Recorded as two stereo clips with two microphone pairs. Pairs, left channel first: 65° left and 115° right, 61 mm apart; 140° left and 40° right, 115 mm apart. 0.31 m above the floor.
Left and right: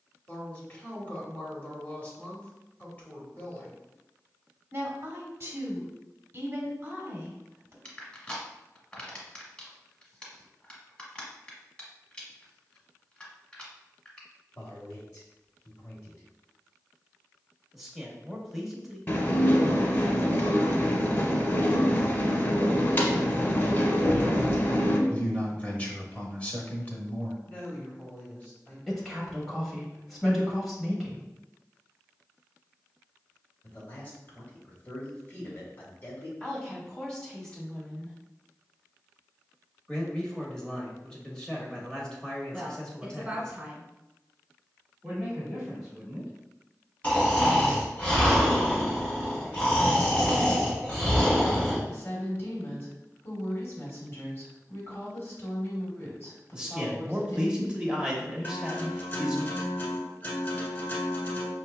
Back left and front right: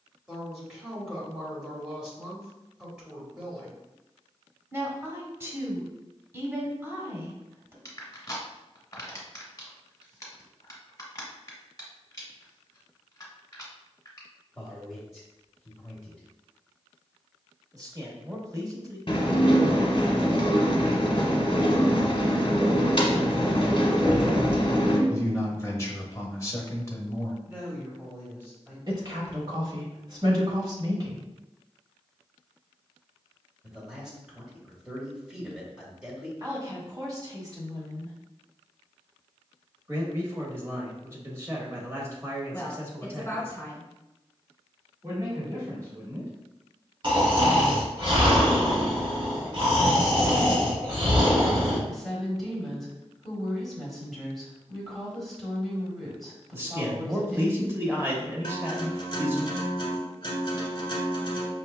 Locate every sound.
0.3 s a woman speaking: 40° left, 1.5 m
4.7 s a woman speaking: 100° right, 1.1 m
7.8 s crushing: 120° left, 1.2 m
14.6 s a man speaking: 45° left, 1.1 m
17.7 s a man speaking: 25° right, 1.1 m
19.1 s dishes clattering: 115° left, 1.0 m
25.1 s a man speaking: 105° left, 1.0 m
27.4 s a woman speaking: 25° left, 1.8 m
28.9 s a woman speaking: 20° right, 1.4 m
33.6 s a man speaking: 40° left, 1.3 m
36.4 s a woman speaking: straight ahead, 1.9 m
39.9 s a man speaking: 5° left, 1.1 m
42.5 s a woman speaking: 170° right, 1.2 m
45.0 s a man speaking: 30° right, 1.5 m
47.0 s snoring: straight ahead, 1.9 m
51.9 s a woman speaking: 50° left, 1.4 m
56.5 s a man speaking: 60° right, 1.0 m
58.4 s a guitar: 110° left, 1.2 m